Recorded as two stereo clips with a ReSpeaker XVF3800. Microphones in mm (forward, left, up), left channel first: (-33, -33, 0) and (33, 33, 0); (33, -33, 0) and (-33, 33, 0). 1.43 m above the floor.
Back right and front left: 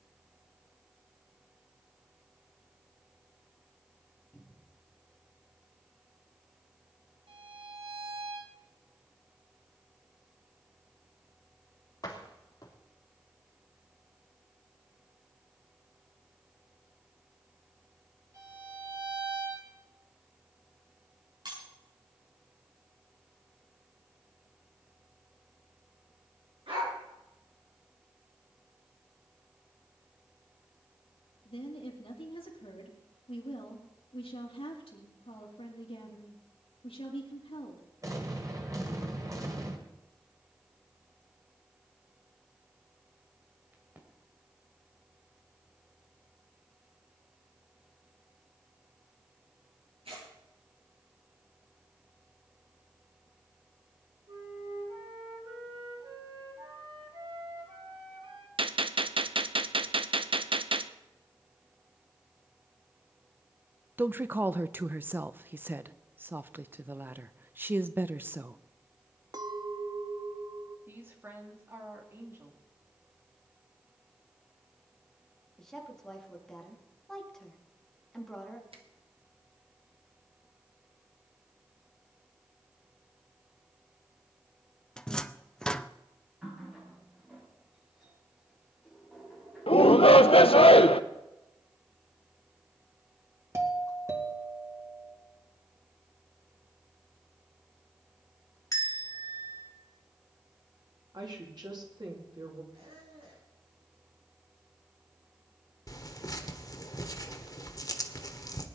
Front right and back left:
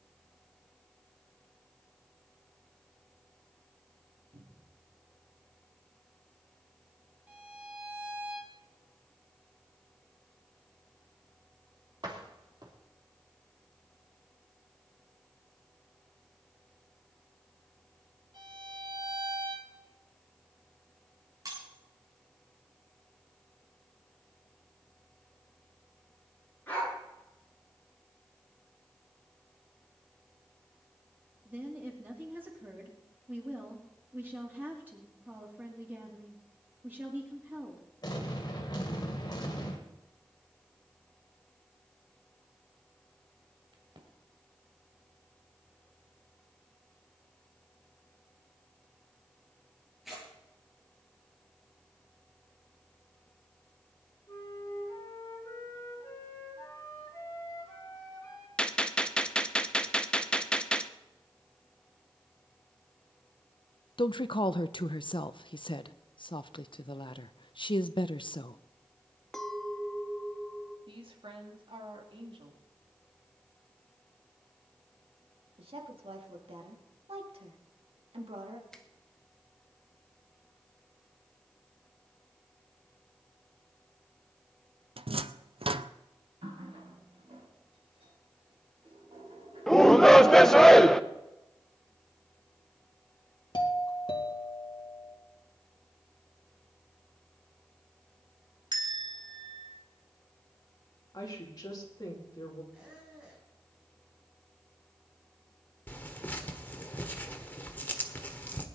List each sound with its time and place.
4.3 s a cupboard door: 145° left, 3 m
7.3 s a violin: 60° left, 3.5 m
12.0 s a door slam: 175° left, 3 m
18.3 s a violin: 100° left, 8 m
21.4 s breaking glass: 85° left, 6.5 m
26.7 s a dog barking: 25° left, 9 m
31.4 s a woman speaking: 155° right, 3.5 m
38.0 s an explosion: 5° right, 2.5 m
43.7 s a crack: 115° left, 2.5 m
50.0 s tearing paper: 45° left, 7.5 m
54.3 s a flute: 15° left, 3.5 m
58.6 s a gunshot: 35° left, 0.7 m
64.0 s a woman speaking: 25° right, 0.7 m
69.3 s a clink: 40° left, 1.0 m
70.9 s a woman speaking: 110° left, 2.5 m
75.6 s a woman speaking: 140° left, 2.5 m
78.7 s a finger snap: 40° left, 1.4 m
85.0 s a cupboard door: 140° left, 0.6 m
86.4 s a running tap: 130° left, 7 m
89.7 s a shout: 130° right, 0.9 m
93.5 s a doorbell: 15° right, 2.5 m
98.7 s a bell: 170° left, 2.5 m
101.1 s a woman speaking: 5° left, 3.5 m
102.7 s a squeak: 55° left, 6.5 m
105.9 s tearing paper: 110° right, 1.4 m